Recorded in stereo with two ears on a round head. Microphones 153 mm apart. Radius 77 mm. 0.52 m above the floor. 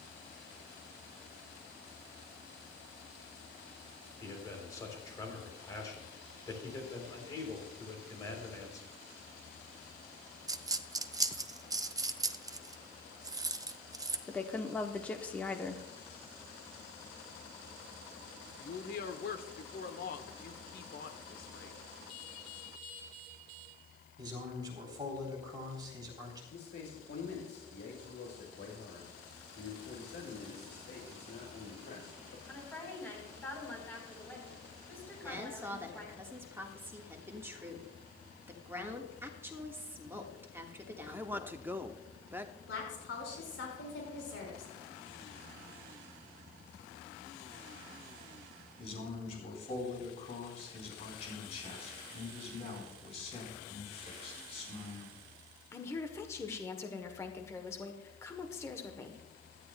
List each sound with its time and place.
4.2 s a man speaking: 20° left (ahead or behind), 3 m
10.5 s a dropped coin: 20° right (ahead or behind), 0.5 m
14.3 s a woman speaking: 5° left (ahead or behind), 0.9 m
18.6 s a woman speaking: 55° left (ahead or behind), 1.1 m
24.2 s a man speaking: 25° right (ahead or behind), 3.5 m
26.5 s a man speaking: 60° left (ahead or behind), 2.5 m
32.5 s a woman speaking: 10° left (ahead or behind), 4 m
35.2 s a woman speaking: 15° right (ahead or behind), 1.5 m
41.1 s a man speaking: 10° right (ahead or behind), 0.7 m
42.7 s a woman speaking: 70° left (ahead or behind), 5.5 m
48.8 s a man speaking: 35° left (ahead or behind), 4.5 m
55.7 s a woman speaking: 15° left (ahead or behind), 1.2 m